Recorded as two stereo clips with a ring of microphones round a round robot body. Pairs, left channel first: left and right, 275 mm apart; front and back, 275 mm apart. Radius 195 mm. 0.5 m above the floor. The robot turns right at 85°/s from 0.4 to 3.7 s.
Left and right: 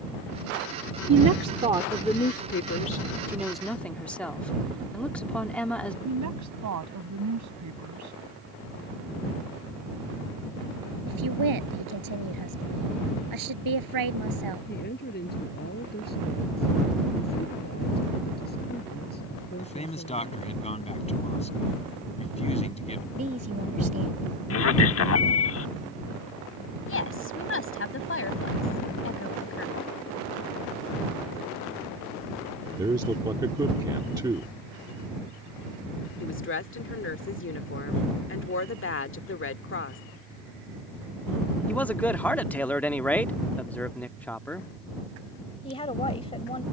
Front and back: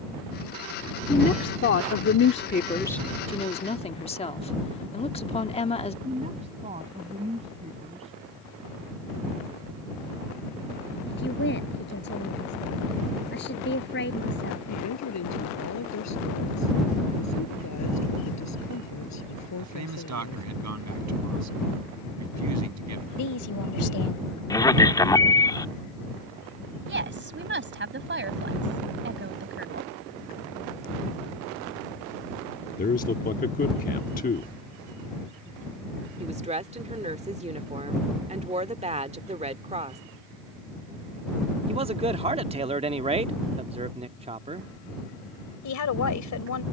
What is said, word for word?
He next thought of the newspapers. She knows nothing herself, and looks upon Emma as he next thought of the newspapers. If you went, he continued huskily, I should be afraid myself. He entered into all her secrets. After being displeased, her famous doctor had gone back to Moscow, refusing to give her. These you understand. Yes, we must have the fireflies, echoed the colonel. Theirs looked like a good camp, too. He was dressed in her nurse's uniform and wore the badge of the Red Cross. He was a good-hearted tailor at any rate, observed Nick Chopper. He had a wife and one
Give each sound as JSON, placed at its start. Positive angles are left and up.
{"t": 1.1, "sound": "a woman speaking", "azimuth_deg": -75}
{"t": 3.3, "sound": "a woman speaking", "azimuth_deg": -25}
{"t": 6.0, "sound": "a woman speaking", "azimuth_deg": -105}
{"t": 11.1, "sound": "a woman speaking", "azimuth_deg": -65}
{"t": 14.7, "sound": "a woman speaking", "azimuth_deg": 20}
{"t": 19.6, "sound": "a man speaking", "azimuth_deg": 160}
{"t": 23.1, "sound": "a woman speaking", "azimuth_deg": -20}
{"t": 24.5, "sound": "a man speaking", "azimuth_deg": 75}
{"t": 26.9, "sound": "a woman speaking", "azimuth_deg": 130}
{"t": 32.8, "sound": "a man speaking", "azimuth_deg": -25}
{"t": 36.2, "sound": "a woman speaking", "azimuth_deg": 120}
{"t": 41.7, "sound": "a man speaking", "azimuth_deg": 165}
{"t": 45.6, "sound": "a woman speaking", "azimuth_deg": 15}